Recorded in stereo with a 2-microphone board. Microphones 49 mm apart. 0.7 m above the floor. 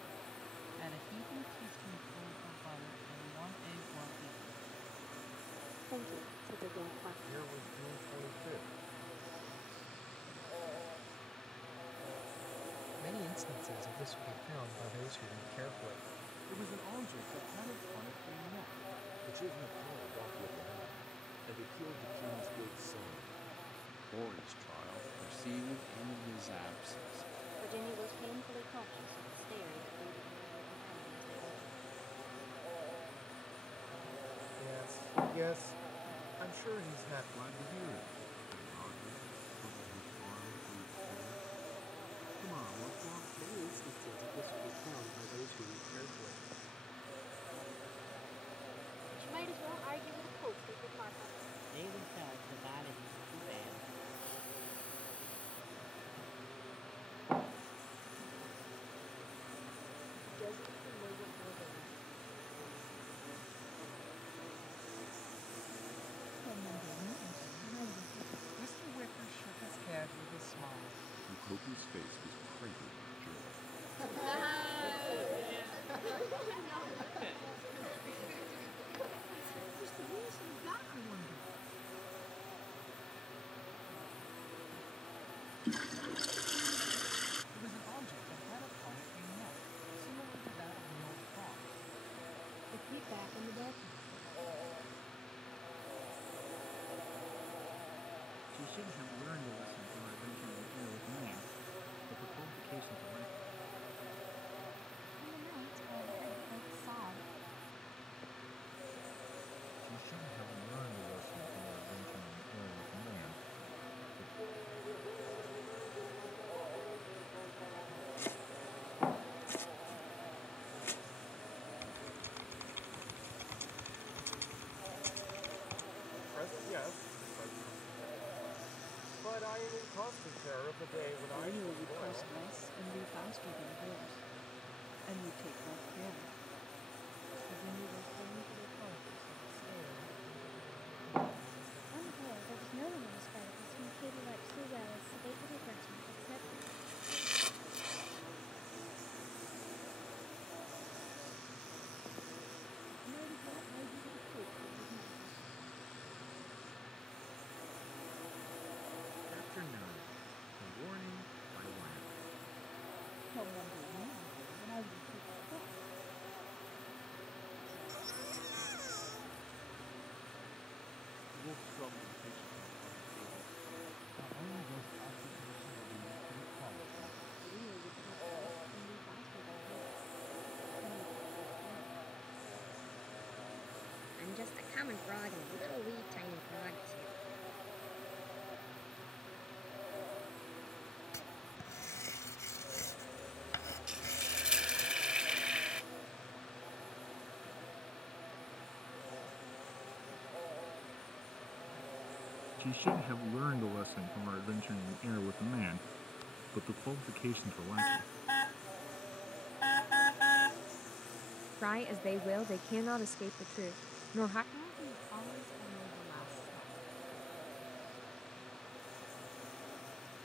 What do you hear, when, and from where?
0.8 s a woman speaking: 20° right (ahead or behind)
5.9 s a woman speaking: 70° right (ahead or behind)
7.3 s a man speaking: 70° right (ahead or behind)
13.0 s a man speaking: centre (ahead or behind)
16.5 s a man speaking: 50° right (ahead or behind)
19.3 s a man speaking: 75° right (ahead or behind)
24.1 s a man speaking: 5° right (ahead or behind)
27.6 s a woman speaking: 30° right (ahead or behind)
34.6 s a man speaking: 55° right (ahead or behind)
37.3 s a man speaking: 10° right (ahead or behind)
43.4 s a man speaking: 45° left (ahead or behind)
49.1 s a woman speaking: 20° right (ahead or behind)
51.7 s a man speaking: 30° right (ahead or behind)
54.1 s a hiss: 25° left (ahead or behind)
60.2 s a woman speaking: 25° left (ahead or behind)
66.4 s a woman speaking: 85° left
68.6 s a woman speaking: 10° left (ahead or behind)
71.3 s a man speaking: 35° right (ahead or behind)
74.0 s laughter: 15° right (ahead or behind)
79.8 s a woman speaking: 5° right (ahead or behind)
85.7 s a toilet flushing: 5° left (ahead or behind)
87.5 s a man speaking: 20° left (ahead or behind)
92.7 s a woman speaking: 45° right (ahead or behind)
98.5 s a man speaking: 35° right (ahead or behind)
105.2 s a woman speaking: 75° right (ahead or behind)
109.8 s a man speaking: 80° left
114.4 s laughter: 40° left (ahead or behind)
118.2 s chopping: 50° left (ahead or behind)
121.8 s typing on a keyboard: 50° right (ahead or behind)
126.2 s a man speaking: 50° left (ahead or behind)
131.3 s a woman speaking: 15° left (ahead or behind)
137.5 s a woman speaking: 65° right (ahead or behind)
141.9 s a woman speaking: 15° left (ahead or behind)
146.6 s chopping: 15° right (ahead or behind)
152.9 s a woman speaking: 80° right
159.3 s a man speaking: 50° right (ahead or behind)
163.3 s a woman speaking: 20° left (ahead or behind)
167.7 s a baby crying: 90° right
171.4 s a man speaking: 25° left (ahead or behind)
174.2 s a man speaking: 30° right (ahead or behind)
177.4 s a woman speaking: 15° left (ahead or behind)
184.2 s a woman speaking: 15° left (ahead or behind)
191.1 s writing: 70° left (ahead or behind)
193.9 s frying: 20° right (ahead or behind)
202.6 s a man speaking: 35° right (ahead or behind)
207.8 s a car horn: 60° left (ahead or behind)
211.6 s a woman speaking: 10° left (ahead or behind)
214.5 s a woman speaking: 80° left